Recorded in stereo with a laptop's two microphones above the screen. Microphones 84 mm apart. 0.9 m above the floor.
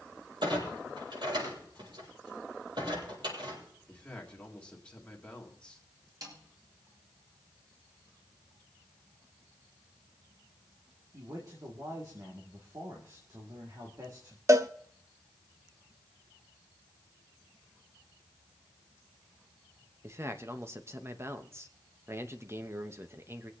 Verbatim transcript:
In fact, it almost upset my balance. He went to the wise man in the forest to learn how best to... In fact, it almost upset my balance. I entered the gaming rooms with an angry...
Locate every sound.
0.4 s a clunk: 80° right, 7 m
3.9 s a man speaking: 15° left (ahead or behind), 2.5 m
6.2 s a snare drum: 50° right (ahead or behind), 5 m
11.1 s a man speaking: 55° right (ahead or behind), 2 m
14.5 s a cowbell: 40° right (ahead or behind), 0.8 m
20.0 s a man speaking: 35° right (ahead or behind), 0.9 m